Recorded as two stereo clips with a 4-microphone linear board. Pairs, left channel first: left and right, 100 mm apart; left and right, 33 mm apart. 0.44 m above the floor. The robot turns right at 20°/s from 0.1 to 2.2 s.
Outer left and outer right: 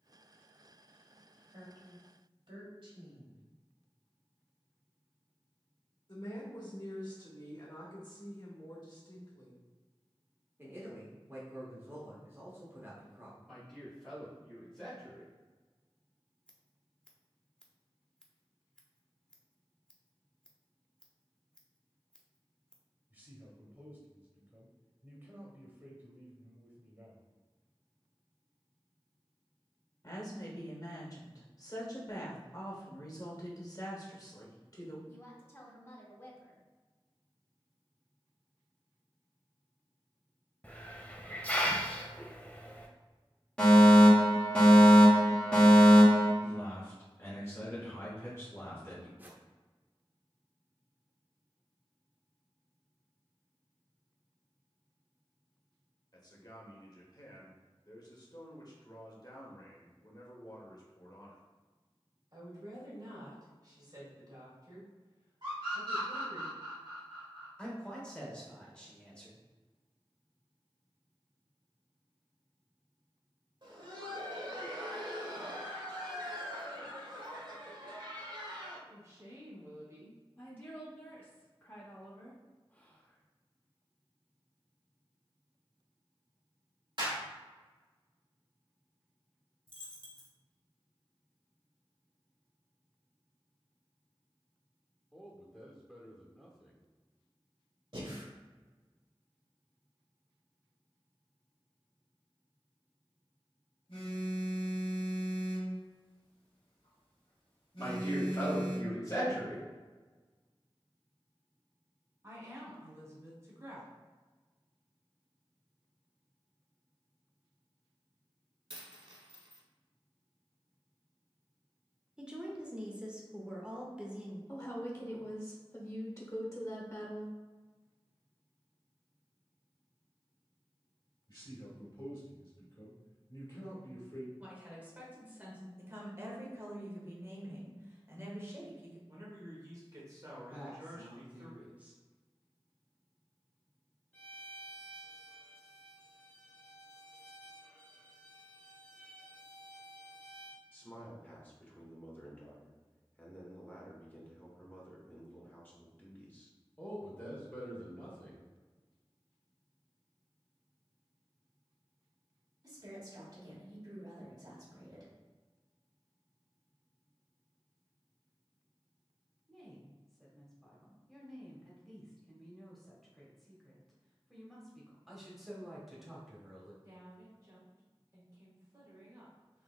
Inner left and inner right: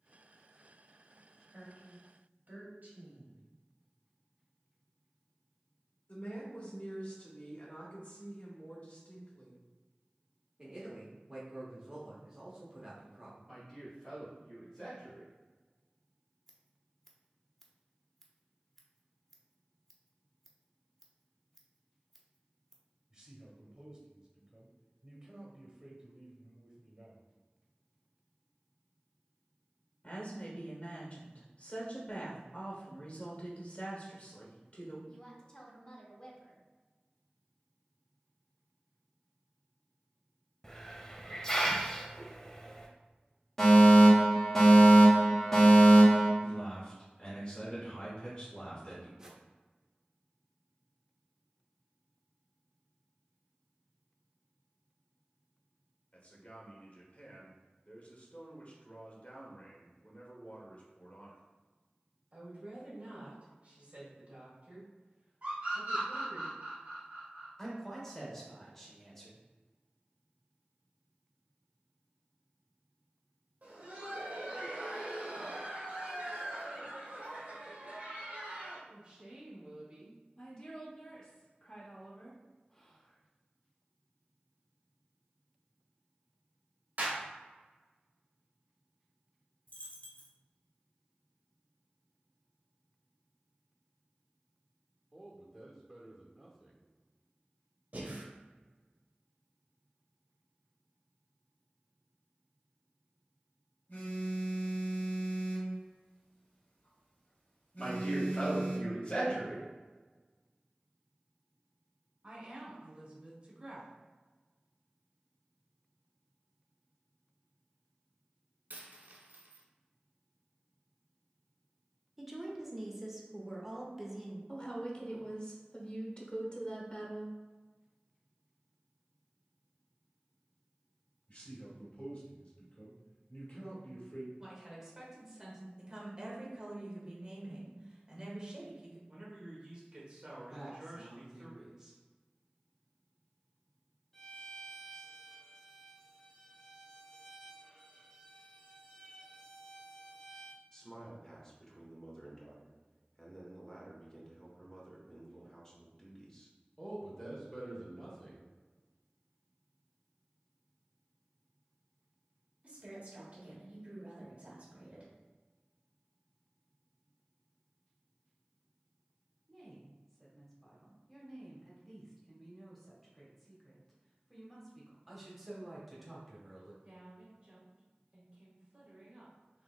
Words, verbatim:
Chapter thirteen. The man was nearest to me, and I could see him more distinctly. In Italy, white gorgonzola is also put out in crop. My dear fellow, you exaggerate. You see how composed he has become, and you cannot be afraid to leave him with me now. As may be imagined, such a bath often resulted disastrously to the... You have to tell her mother to whip her. He laughed, an excited, high-pitched laugh that you... At Sagami in Japan, there is a stone which draws down rain whenever water is poured on it. I would rather not, she said to the doctor. I was wondering... I'm quite satisfied, she answered. For shame, Willoughby. My dear old nurse, cried Oliver. Oh, but that is better than nothing. My dear fellow, you exaggerate. I am Elizabeth de Graf. He joined his nieces, who were all busying. Oh, how wicked it was of you to go to that battle. You see how composed he has become, and you cannot be afraid. Mike had expected sentence. Become every color you could be naming, and every shape you could... Whenever your yeast gets sour, the jar should be thoroughly... Smile passed between the mother and daughter, and then the latter began to help her mother in little household duties. Oh, but that is better than nothing. His spirits dropped again, and he grew rather exasperated. Nay, said Miss Bydel, your name, at least, can be no such great secret, for you must be... I should so like to talk to her a little... Down it jumped, and came fluttering up.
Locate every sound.
1.5 s a woman speaking: 50° right (ahead or behind), 1.7 m; by 3.4 s 60° right (ahead or behind), 1.7 m
6.1 s a woman speaking: 50° left (ahead or behind), 1.8 m
10.6 s a man speaking: 25° right (ahead or behind), 1.0 m
13.5 s a man speaking: 5° left (ahead or behind), 1.7 m
16.5 s scissors: 10° left (ahead or behind), 0.7 m
23.1 s a man speaking: 20° right (ahead or behind), 0.9 m
30.0 s a woman speaking: 40° left (ahead or behind), 1.2 m
35.1 s a woman speaking: 25° left (ahead or behind), 0.9 m
40.6 s a hiss: 15° left (ahead or behind), 0.6 m
43.6 s a fire alarm: 10° left (ahead or behind), 1.7 m
46.4 s a man speaking: 30° left (ahead or behind), 1.1 m
49.2 s a whoosh: 20° right (ahead or behind), 0.6 m
56.1 s a man speaking: 45° left (ahead or behind), 1.1 m
62.3 s a woman speaking: 45° right (ahead or behind), 1.9 m
65.4 s a scream: 50° right (ahead or behind), 1.9 m
67.6 s a man speaking: 10° left (ahead or behind), 1.2 m
73.6 s laughter: 55° right (ahead or behind), 1.4 m
78.9 s a woman speaking: 35° right (ahead or behind), 0.8 m
80.4 s a woman speaking: 20° left (ahead or behind), 0.8 m
82.7 s whispering: 15° left (ahead or behind), 0.8 m
87.0 s a clap: 55° right (ahead or behind), 1.6 m
89.7 s a dropped coin: 55° left (ahead or behind), 0.9 m
95.1 s a man speaking: 5° left (ahead or behind), 0.9 m
97.9 s breathing: 60° right (ahead or behind), 1.0 m
103.9 s a phone buzzing: 60° left (ahead or behind), 1.6 m
107.8 s a man speaking: 35° left (ahead or behind), 1.9 m
112.2 s a woman speaking: 35° right (ahead or behind), 1.2 m
118.7 s a dropped coin: 70° right (ahead or behind), 0.9 m
122.2 s a woman speaking: 10° right (ahead or behind), 0.8 m
124.5 s a woman speaking: 35° left (ahead or behind), 1.2 m
131.3 s a man speaking: 50° left (ahead or behind), 1.8 m
134.4 s a woman speaking: 15° right (ahead or behind), 1.2 m
135.8 s a woman speaking: 30° right (ahead or behind), 1.1 m
139.1 s a man speaking: 35° right (ahead or behind), 1.1 m
140.5 s a woman speaking: 15° right (ahead or behind), 1.4 m
144.1 s a violin: 15° left (ahead or behind), 0.8 m
150.7 s a man speaking: 15° left (ahead or behind), 1.1 m
156.8 s a man speaking: 15° left (ahead or behind), 1.4 m
162.6 s a woman speaking: 45° right (ahead or behind), 1.5 m
169.5 s a woman speaking: centre (ahead or behind), 1.3 m
175.1 s a man speaking: centre (ahead or behind), 1.3 m
176.8 s a woman speaking: 35° right (ahead or behind), 1.6 m